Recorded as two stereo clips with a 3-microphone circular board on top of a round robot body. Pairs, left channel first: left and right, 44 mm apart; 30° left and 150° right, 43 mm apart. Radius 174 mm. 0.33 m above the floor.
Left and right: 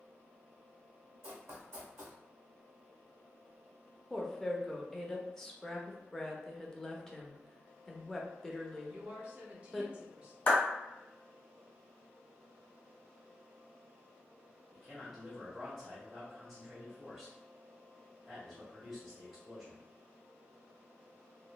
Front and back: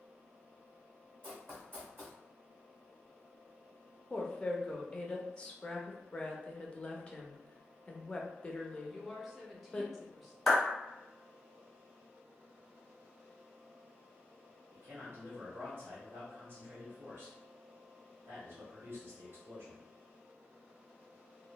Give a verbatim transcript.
Poor Ferko ate up the scrap of bread they had left him and wept bitterly. You are seventeen. You cannot deliver a broadside without concentrated force. That is what produces the explosion.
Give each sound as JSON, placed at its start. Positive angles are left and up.
{"t": 1.2, "sound": "running footsteps", "azimuth_deg": -110, "distance_m": 1.5}
{"t": 4.1, "sound": "a woman speaking", "azimuth_deg": 25, "distance_m": 1.0}
{"t": 8.8, "sound": "a woman speaking", "azimuth_deg": -70, "distance_m": 1.5}
{"t": 10.5, "sound": "a clap", "azimuth_deg": 125, "distance_m": 1.8}
{"t": 14.7, "sound": "a man speaking", "azimuth_deg": -170, "distance_m": 1.6}